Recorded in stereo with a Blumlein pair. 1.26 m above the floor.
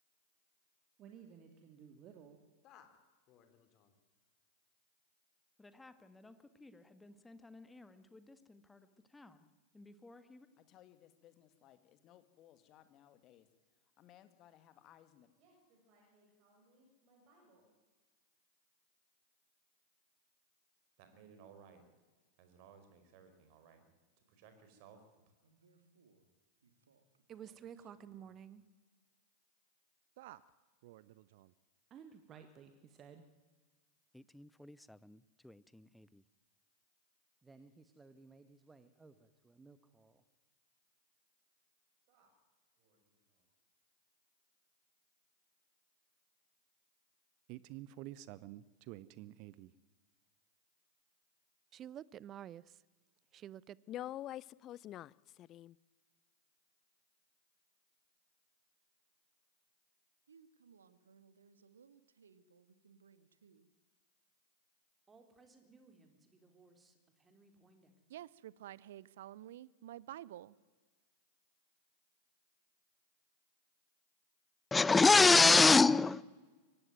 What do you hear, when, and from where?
1.0 s a man speaking: 35° right, 2.5 m
2.6 s a man speaking: 35° left, 4 m
5.6 s a woman speaking: 10° left, 1.8 m
10.6 s a woman speaking: 35° left, 2 m
15.4 s a woman speaking: 40° right, 7.5 m
21.0 s a man speaking: 45° right, 4.5 m
25.4 s a man speaking: 70° right, 3.5 m
27.3 s a woman speaking: 30° right, 1.5 m
30.2 s a man speaking: 50° right, 0.6 m
31.9 s a woman speaking: 30° right, 1.8 m
34.1 s a man speaking: straight ahead, 0.6 m
37.4 s a man speaking: 10° right, 1.2 m
42.1 s a man speaking: 40° right, 8.5 m
47.5 s a man speaking: 45° right, 0.7 m
51.7 s a woman speaking: 30° right, 0.6 m
53.9 s a woman speaking: 30° left, 0.6 m
60.3 s a woman speaking: 70° right, 1.6 m
65.1 s a woman speaking: 15° right, 4 m
68.1 s a woman speaking: 55° right, 0.7 m
74.7 s a scream: 10° left, 0.6 m